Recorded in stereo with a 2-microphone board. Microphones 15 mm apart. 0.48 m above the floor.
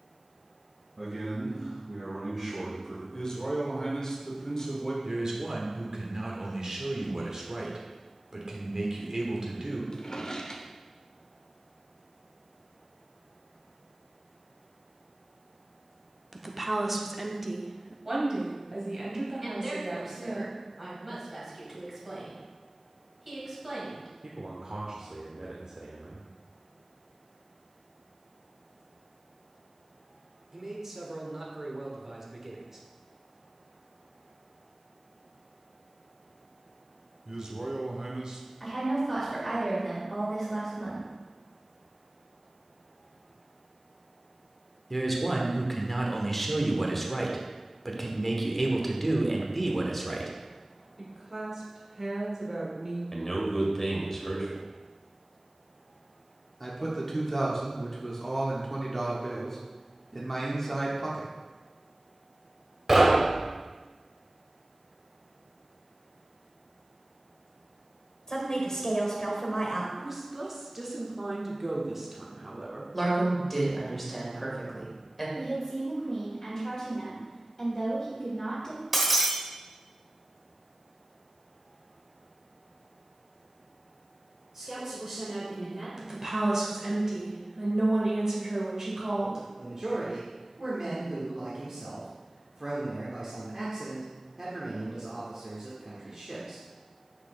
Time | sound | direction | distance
1.0 | a man speaking | 20° right (ahead or behind) | 2.5 m
3.1 | a man speaking | 45° left (ahead or behind) | 1.3 m
5.0 | a man speaking | 40° right (ahead or behind) | 1.3 m
9.9 | a drawer | 50° left (ahead or behind) | 0.7 m
16.3 | a woman speaking | 10° right (ahead or behind) | 0.7 m
18.1 | a woman speaking | 35° right (ahead or behind) | 2 m
19.4 | a woman speaking | 20° right (ahead or behind) | 2.5 m
24.2 | a man speaking | 45° right (ahead or behind) | 0.9 m
30.5 | a man speaking | 25° right (ahead or behind) | 1.2 m
37.2 | a man speaking | 45° right (ahead or behind) | 1.0 m
38.6 | a woman speaking | 20° left (ahead or behind) | 1.7 m
44.9 | a man speaking | 10° left (ahead or behind) | 1.0 m
51.0 | a woman speaking | 30° right (ahead or behind) | 1.6 m
53.1 | a man speaking | 15° left (ahead or behind) | 1.6 m
56.6 | a man speaking | 15° left (ahead or behind) | 1.0 m
62.9 | knocking | 15° right (ahead or behind) | 1.3 m
68.3 | a woman speaking | 45° left (ahead or behind) | 1.8 m
70.0 | a woman speaking | 10° right (ahead or behind) | 1.1 m
72.9 | a woman speaking | 10° left (ahead or behind) | 1.8 m
75.3 | a woman speaking | 25° left (ahead or behind) | 1.5 m
78.9 | breaking glass | 5° right (ahead or behind) | 1.0 m
84.5 | a woman speaking | 30° right (ahead or behind) | 1.9 m
86.0 | a woman speaking | 35° right (ahead or behind) | 2.0 m
89.6 | a man speaking | 30° right (ahead or behind) | 1.3 m